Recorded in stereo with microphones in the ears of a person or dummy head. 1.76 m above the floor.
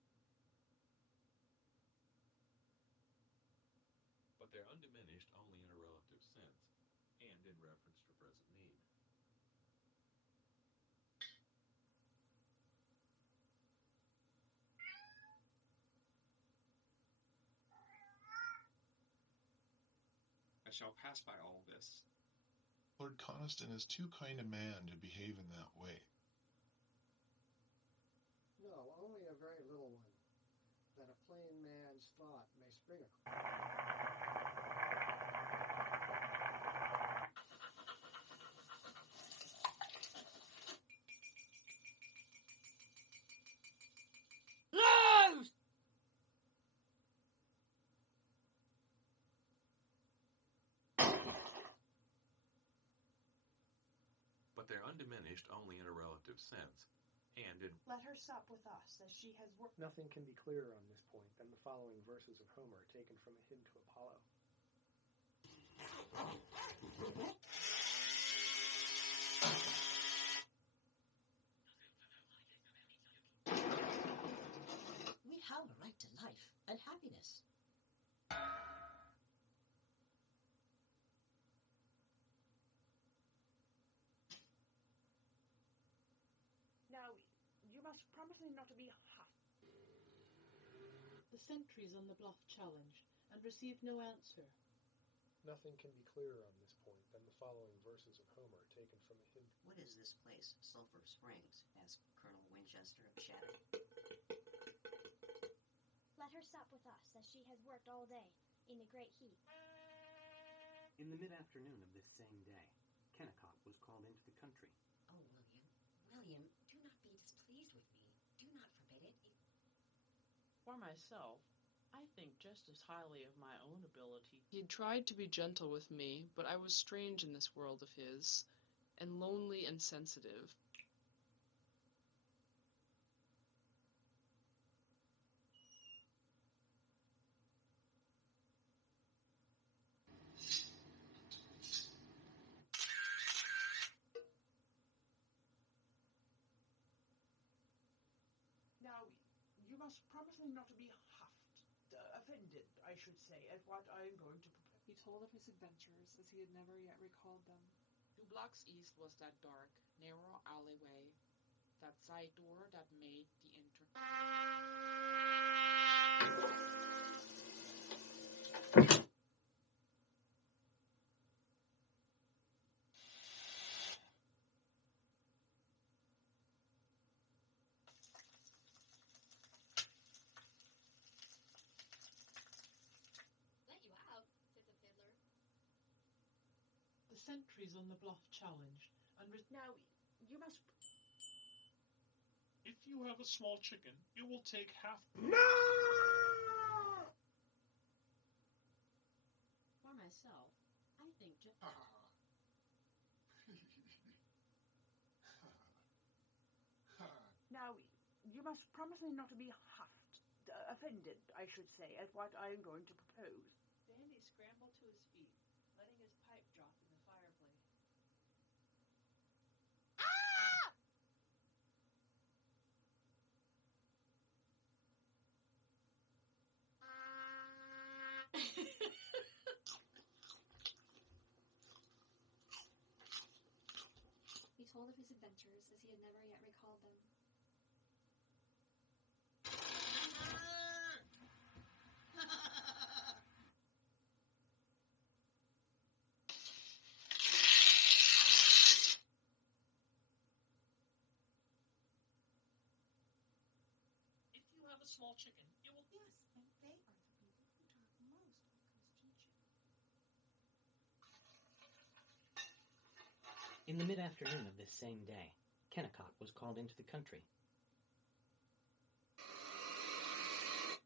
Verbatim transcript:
But they're undiminished only in a relative sense, and in reference to present need. I shall pass by all this. Lord Coniston is too kind a man to behave in that way. No, only a very little one, that a plain man's thought may spring across. But they're undiminished only in a relative sense, and in... Let her sup with us, as she has worked... Nothing can be clearer on this point than the following verses of Homer taken from a hymn to Apollo. We have a right to life and happiness. Now, you must promise me not to be hot. The sentries on the bluff challenged, and received no answer. Nothing can be clearer on this point than the following verses of Homer taken from a hymn. What is this place, Sulphur Springs? Asked Colonel Winchester of Shattuck. Let her sup with us, as she has worked all day in the great heat. In the mid-afternoon of this same day, Kennicott was called into the country. Oh, William, William, do not be displeased with me. Do not forbid it. it... For myself, I think just as highly of my own ability. He had tried to be gentle with me, but I was strange in this world of his, and lonely and sensitive. Now, you must promise me not to be huffed, uh, offended, I should say, at what I am going to prepare. He told of his adventures as he had never yet recalled them. Two blocks east was that dark, narrow alleyway, that side door that made the entrance. The sentries on the bluff challenged, and re- Now, you must... If you have a small chicken, you will take half... No! For myself, I think just... Now, you must promise me not to be huffed, uh, offended, I should say, at what I am going to propose. Then he scrambled to his feet, letting his pipe drop in the fireplace. Ah! He told of his adventures as he had never yet recalled them. A small chicken. You will... Yes, and they are the people who talk most of Christian chicken. In the mid-afternoon of this same day, Kennicott was called into the country.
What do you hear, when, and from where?
4.4 s a man speaking: 40° left (ahead or behind), 1.6 m; by 8.9 s 80° left, 3.5 m
11.2 s tapping: 5° left (ahead or behind), 0.7 m
14.8 s a cat meowing: 40° right (ahead or behind), 2 m
20.6 s a man speaking: 65° left (ahead or behind), 3 m
23.0 s a man speaking: centre (ahead or behind), 1.2 m
28.6 s a man speaking: 80° left, 1.6 m
33.3 s boiling: 15° right (ahead or behind), 0.7 m
37.4 s breathing: 60° left (ahead or behind), 3 m
40.9 s cutlery clinking: 55° right (ahead or behind), 1.4 m
44.7 s a shout: 25° right (ahead or behind), 0.8 m
51.0 s breaking glass: 15° right (ahead or behind), 1.3 m
54.6 s a man speaking: 65° right (ahead or behind), 0.9 m
57.9 s a woman speaking: 20° right (ahead or behind), 0.9 m
59.8 s a man speaking: 20° right (ahead or behind), 0.7 m
65.4 s a zipper: 25° left (ahead or behind), 0.9 m
67.4 s a blender: 65° left (ahead or behind), 4 m
69.4 s breaking glass: 65° left (ahead or behind), 2.5 m
71.7 s whispering: 55° left (ahead or behind), 2.5 m
73.5 s a sliding door: 40° left (ahead or behind), 0.5 m
75.2 s a man speaking: 80° left, 2.0 m
78.3 s a thud: 30° left (ahead or behind), 1.4 m
84.3 s crushing: 75° left (ahead or behind), 2.5 m
86.9 s a woman speaking: 10° right (ahead or behind), 1.0 m
89.6 s a microwave: 45° right (ahead or behind), 1.3 m
91.3 s a woman speaking: 70° left (ahead or behind), 3 m
95.4 s a man speaking: 25° left (ahead or behind), 1.3 m
99.6 s a man speaking: 75° left (ahead or behind), 3 m
103.2 s dishes clattering: 15° right (ahead or behind), 0.9 m
106.2 s a woman speaking: 5° left (ahead or behind), 0.9 m
109.5 s a trumpet: 60° left (ahead or behind), 2.5 m
111.0 s a man speaking: centre (ahead or behind), 0.6 m
115.1 s a woman speaking: 65° left (ahead or behind), 3.5 m
120.7 s a woman speaking: 5° right (ahead or behind), 0.8 m
124.5 s a woman speaking: 70° left (ahead or behind), 0.5 m
130.7 s a finger snap: 25° right (ahead or behind), 0.7 m
135.5 s a squeak: 45° right (ahead or behind), 1.6 m
140.1 s cutlery clinking: 55° right (ahead or behind), 1.9 m
142.7 s a camera shutter: 55° right (ahead or behind), 1.1 m
144.2 s a cowbell: 50° left (ahead or behind), 2 m
148.8 s a woman speaking: 30° left (ahead or behind), 0.8 m
154.9 s a woman speaking: 35° left (ahead or behind), 0.6 m
158.2 s a woman speaking: 65° left (ahead or behind), 0.9 m
163.9 s a trumpet: 55° right (ahead or behind), 1.5 m
166.2 s a door slam: 60° left (ahead or behind), 1.5 m
172.9 s a whoosh: 55° left (ahead or behind), 2.5 m
177.9 s frying: 65° left (ahead or behind), 2.5 m
183.7 s a woman speaking: 55° left (ahead or behind), 1.9 m
187.1 s a woman speaking: 75° left (ahead or behind), 3 m
189.5 s a woman speaking: centre (ahead or behind), 0.6 m
190.8 s a bell: 35° left (ahead or behind), 1.2 m
192.7 s a man speaking: 50° left (ahead or behind), 1.3 m
195.2 s a scream: 40° left (ahead or behind), 0.6 m
199.8 s a woman speaking: 80° left, 2 m
201.6 s laughter: 80° right, 1.5 m
207.5 s a woman speaking: 10° left (ahead or behind), 1.0 m
213.9 s a woman speaking: 65° left (ahead or behind), 2 m
220.0 s a scream: 15° left (ahead or behind), 0.6 m
226.8 s a trumpet: 55° left (ahead or behind), 3.5 m
228.3 s a giggle: 45° right (ahead or behind), 1.2 m
229.7 s chewing: 20° right (ahead or behind), 0.5 m
234.6 s a woman speaking: 45° left (ahead or behind), 1.4 m
239.4 s laughter: 65° left (ahead or behind), 3.5 m
246.3 s tearing paper: 75° left (ahead or behind), 0.9 m
254.3 s a man speaking: 65° left (ahead or behind), 3.5 m
255.9 s a woman speaking: 75° right (ahead or behind), 1.9 m
261.0 s dishes clattering: 20° right (ahead or behind), 0.9 m
263.7 s a man speaking: centre (ahead or behind), 0.7 m
269.2 s a hiss: 65° right (ahead or behind), 1.2 m